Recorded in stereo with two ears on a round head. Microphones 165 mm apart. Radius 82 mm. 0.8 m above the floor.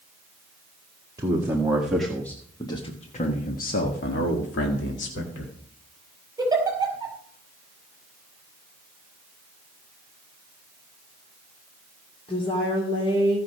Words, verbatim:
Two of them were officials, the district attorney himself and our old friend the inspector. Desire lay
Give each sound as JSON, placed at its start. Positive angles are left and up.
{"t": 1.2, "sound": "a man speaking", "side_deg": -15, "distance_m": 2.0}
{"t": 6.4, "sound": "a giggle", "side_deg": -20, "distance_m": 5.5}
{"t": 12.3, "sound": "a woman speaking", "side_deg": 30, "distance_m": 3.0}